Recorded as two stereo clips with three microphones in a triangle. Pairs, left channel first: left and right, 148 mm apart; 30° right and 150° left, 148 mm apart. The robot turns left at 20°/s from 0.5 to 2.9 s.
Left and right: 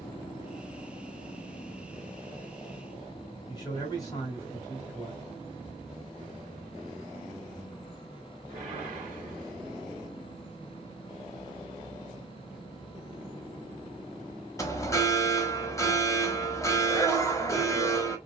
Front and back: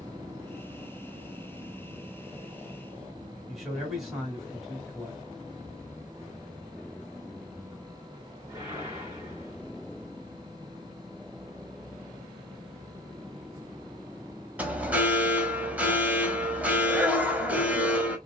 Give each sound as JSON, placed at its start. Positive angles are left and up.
{"t": 3.5, "sound": "a man speaking", "azimuth_deg": 60, "distance_m": 1.8}
{"t": 8.5, "sound": "a whoosh", "azimuth_deg": -145, "distance_m": 2.5}
{"t": 14.6, "sound": "an alarm", "azimuth_deg": 90, "distance_m": 0.9}